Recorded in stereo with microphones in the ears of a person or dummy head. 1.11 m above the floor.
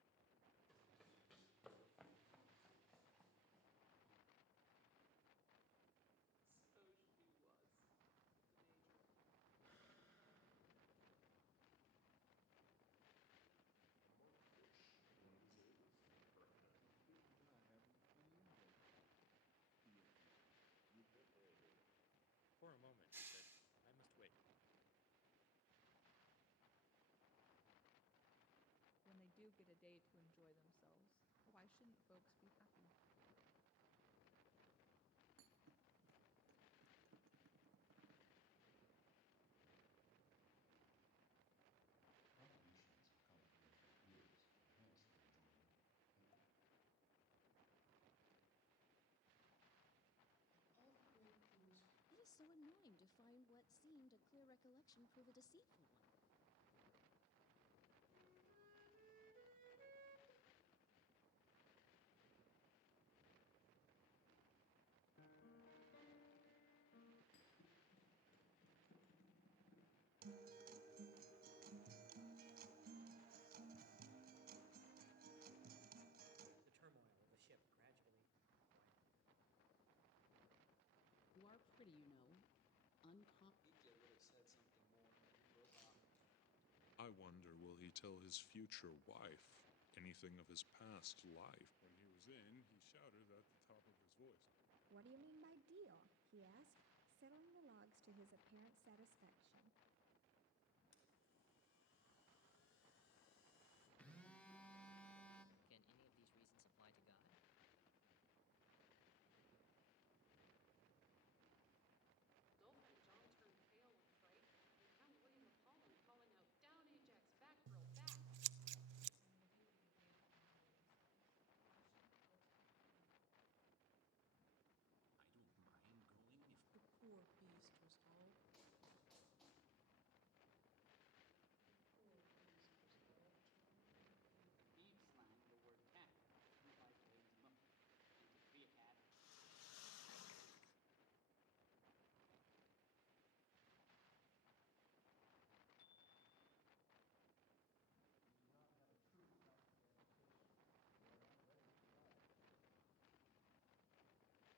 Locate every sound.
0.7 s running footsteps: 10° left (ahead or behind), 4.5 m
6.5 s a woman speaking: 5° right (ahead or behind), 3 m
9.6 s an explosion: 15° left (ahead or behind), 6 m
14.0 s a man speaking: 55° left (ahead or behind), 3 m
17.3 s a man speaking: 5° left (ahead or behind), 1.9 m
21.1 s a rattle: 20° right (ahead or behind), 3 m
22.6 s a man speaking: 40° left (ahead or behind), 0.5 m
29.1 s a woman speaking: 10° left (ahead or behind), 0.5 m
35.4 s a thud: 55° right (ahead or behind), 0.7 m
42.4 s a man speaking: 15° left (ahead or behind), 7.5 m
46.3 s a pop: 50° left (ahead or behind), 2 m
50.5 s a woman speaking: 10° left (ahead or behind), 7 m
52.1 s a woman speaking: 20° left (ahead or behind), 0.5 m
58.1 s a flute: 50° right (ahead or behind), 2.5 m
60.3 s a cowbell: 55° left (ahead or behind), 5 m
65.2 s a piano: 50° left (ahead or behind), 1.4 m
67.3 s a thud: 40° left (ahead or behind), 6 m
70.2 s a guitar: 55° right (ahead or behind), 2.5 m
76.7 s a man speaking: 50° right (ahead or behind), 1.7 m
81.3 s a woman speaking: 25° left (ahead or behind), 0.9 m
83.6 s a man speaking: 15° left (ahead or behind), 3.5 m
85.6 s crumpling: 5° left (ahead or behind), 9.5 m
87.0 s a man speaking: 50° left (ahead or behind), 0.5 m
91.8 s a man speaking: 50° left (ahead or behind), 0.7 m
94.9 s a woman speaking: 50° right (ahead or behind), 0.7 m
100.9 s a blender: 70° left (ahead or behind), 3.5 m
104.0 s a phone buzzing: 10° left (ahead or behind), 1.7 m
105.5 s a man speaking: 70° left (ahead or behind), 1.0 m
112.5 s a woman speaking: centre (ahead or behind), 3.5 m
117.7 s scissors: 70° right (ahead or behind), 0.6 m
119.2 s a woman speaking: 90° left, 9 m
125.2 s a man speaking: 85° right, 1.5 m
126.7 s a woman speaking: 65° right (ahead or behind), 1.4 m
128.5 s running footsteps: centre (ahead or behind), 8 m
131.7 s a woman speaking: 30° right (ahead or behind), 5.5 m
134.6 s a man speaking: 30° right (ahead or behind), 3 m
139.1 s a whoosh: 80° left, 0.7 m
145.8 s a chime: 60° left (ahead or behind), 0.9 m
148.2 s a man speaking: 35° left (ahead or behind), 6.5 m